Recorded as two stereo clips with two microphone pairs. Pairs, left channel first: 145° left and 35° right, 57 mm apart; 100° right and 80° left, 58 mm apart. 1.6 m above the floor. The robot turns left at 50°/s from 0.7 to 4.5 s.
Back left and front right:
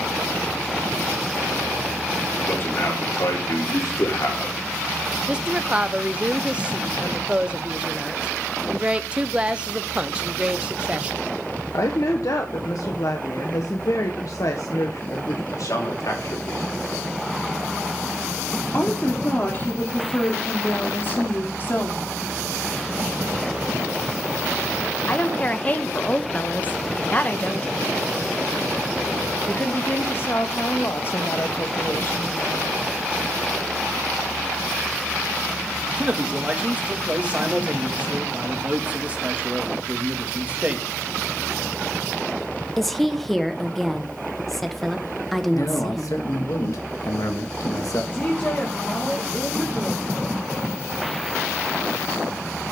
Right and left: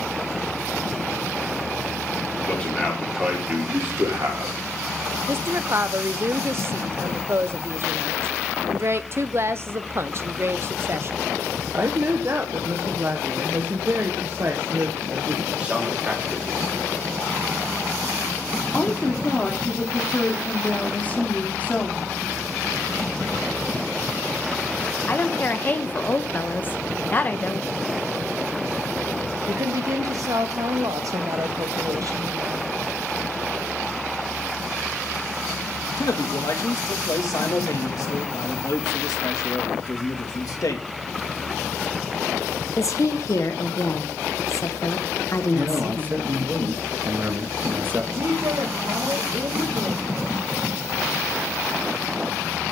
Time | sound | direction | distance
2.5 | a man speaking | 160° right | 4.5 m
5.3 | a woman speaking | 35° left | 0.9 m
11.7 | a woman speaking | 130° left | 1.4 m
15.5 | a man speaking | 150° left | 4.5 m
18.7 | a woman speaking | 160° right | 3 m
25.1 | a woman speaking | 155° right | 1.2 m
29.5 | a woman speaking | 100° left | 1.6 m
36.0 | a man speaking | 100° right | 2.5 m
42.8 | a woman speaking | 130° right | 1.5 m
45.5 | a man speaking | 135° left | 2 m
48.1 | a woman speaking | 90° left | 1.9 m